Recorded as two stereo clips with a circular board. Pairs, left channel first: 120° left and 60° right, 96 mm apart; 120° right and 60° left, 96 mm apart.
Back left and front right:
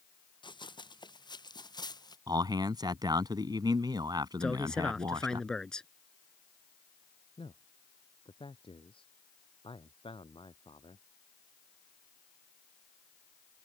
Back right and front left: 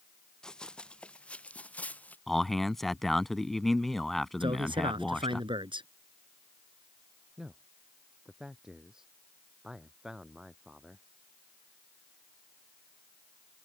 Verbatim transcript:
All hands sat down to the evening meal after the So he men set had off to washed find up. the birds. No, the fact is, I have found my father.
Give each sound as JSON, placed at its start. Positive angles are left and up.
{"t": 0.4, "sound": "running footsteps", "azimuth_deg": 155}
{"t": 2.3, "sound": "a man speaking", "azimuth_deg": -35}
{"t": 4.4, "sound": "a man speaking", "azimuth_deg": 40}
{"t": 7.4, "sound": "a man speaking", "azimuth_deg": 140}